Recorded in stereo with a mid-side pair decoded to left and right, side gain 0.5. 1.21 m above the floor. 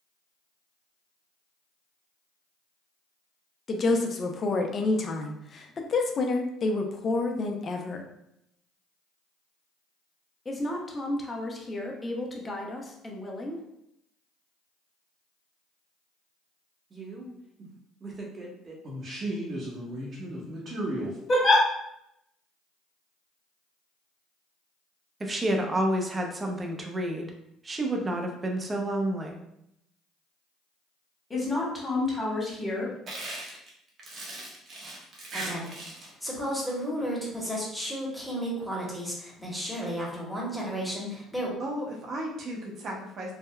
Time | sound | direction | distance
3.7 | a woman speaking | 40° left | 0.5 m
10.4 | a woman speaking | 20° left | 0.7 m
16.9 | a woman speaking | 35° right | 0.9 m
18.8 | a man speaking | 50° right | 0.8 m
21.3 | a giggle | 35° left | 1.3 m
25.2 | a woman speaking | 30° right | 0.6 m
31.3 | a woman speaking | 15° left | 1.3 m
33.1 | crushing | 50° right | 0.8 m
35.3 | a woman speaking | 5° right | 1.0 m
41.6 | a woman speaking | 60° right | 0.7 m